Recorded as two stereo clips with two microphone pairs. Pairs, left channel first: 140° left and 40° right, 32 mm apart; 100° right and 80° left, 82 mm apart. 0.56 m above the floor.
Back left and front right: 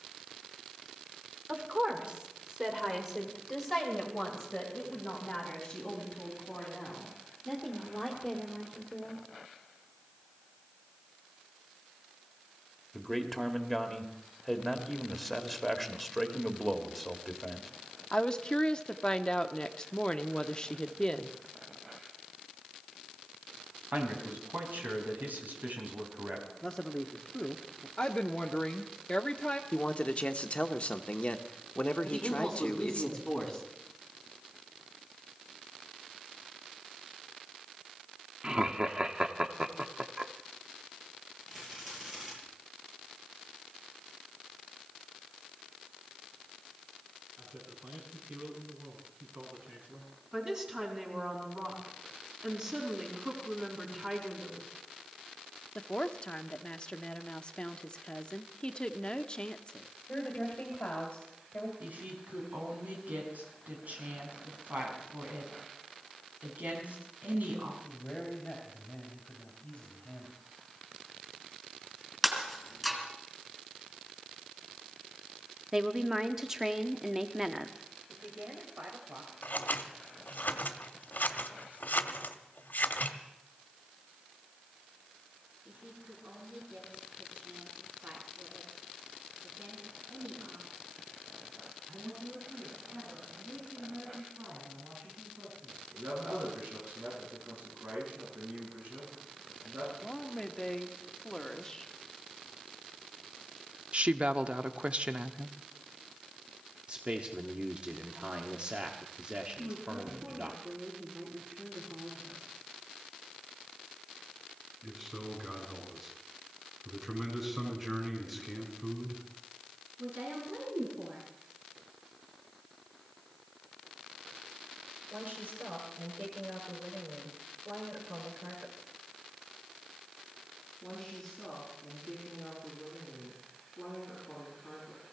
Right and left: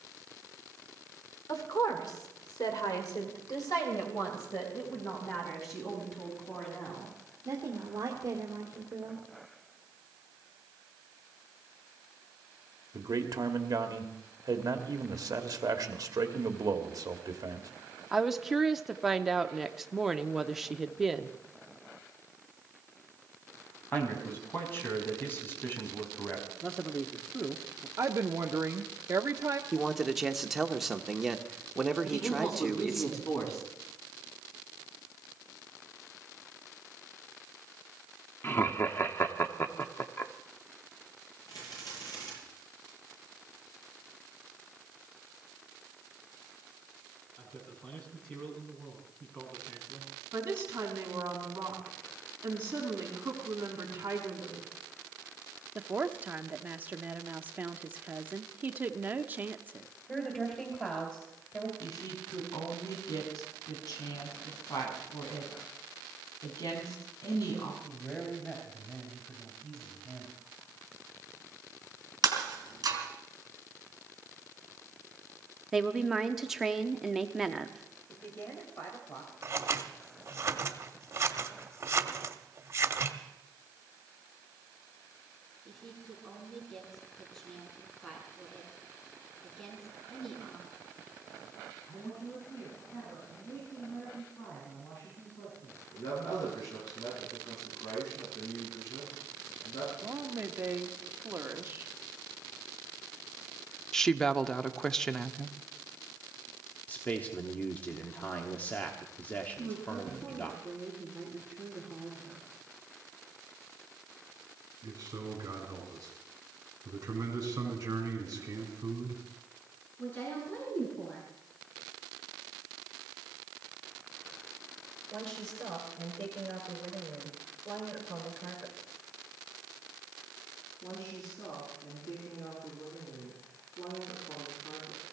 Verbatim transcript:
"Of course," said Hyacinth, deciding at once that it would not matter if she only told Coronel. "Nothing I like better, my girl." The great Tarmangani had not even the satisfaction of striking a blow in self-defense. I was curious to find out next morning whether she had been. Heinrich was quite sure that his suspicions were correct. Unless I believe it's true. I've been wondering, every time... He wanted a chance to tell her something, yet whenever he tried to, it's... its force. I've got the finest material in the world, he told the Chancellor. By this time they were on the rock. And suddenly, Hook remembered Tiger Lily. The fourth time that Master Meadowmouse found his cousin, he took no chances. Through the drifting clouds, if he could only get the chance to fight forever against any offer, rarely met with a man he could not easily handle. They will be mine to train and make men of. It began at five o'clock. We have another bishop left at the consecration of the new bishop, and that long may they flourish. She babbled out a question at him. Spaceman used it in tying the sack of possessions firmly to Doctor. If so, God help us. With a tremendous summer journey and scant food. What they don't blame you for. Once she stopped and picking up her wedding ring, lying upon the carpet. Once she stopped and picking up her wedding ring, lying upon the carpet.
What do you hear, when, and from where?
1.5 s a woman speaking: 85° right, 1.8 m; by 7.1 s 150° right, 4.5 m
7.5 s a woman speaking: 50° left, 1.9 m
12.9 s a man speaking: 50° left, 1.7 m
18.1 s a woman speaking: 165° left, 0.7 m
23.9 s a man speaking: 45° right, 3.5 m
26.6 s a man speaking: 170° right, 1.0 m
28.0 s a woman speaking: 95° left, 0.7 m
29.7 s a man speaking: 165° left, 1.0 m
32.0 s a man speaking: 145° right, 4.5 m
38.4 s laughter: 85° right, 0.8 m
41.5 s a rattle: 125° right, 9.5 m
47.4 s a man speaking: 30° right, 6.5 m
50.3 s a woman speaking: 20° left, 4.5 m
55.8 s a woman speaking: 125° left, 0.7 m
60.1 s a woman speaking: straight behind, 2.5 m
61.8 s a woman speaking: 75° right, 5 m
67.8 s a man speaking: 170° right, 3.5 m
72.2 s breaking glass: 45° left, 3 m
75.7 s a woman speaking: straight ahead, 0.8 m
78.1 s a man speaking: 50° right, 3.5 m
79.4 s scissors: 130° left, 1.0 m
85.7 s a woman speaking: 15° right, 6.5 m
91.9 s a man speaking: 70° right, 5 m
95.9 s a man speaking: 70° right, 8 m
100.0 s a woman speaking: 90° left, 1.1 m
103.9 s a woman speaking: 25° right, 0.7 m
106.9 s a man speaking: 55° right, 1.1 m
109.6 s a woman speaking: 5° right, 6 m
114.8 s a man speaking: 30° left, 4.5 m
120.0 s a woman speaking: 40° right, 6.5 m
125.1 s a woman speaking: 25° right, 8 m
130.8 s a woman speaking: 140° right, 6 m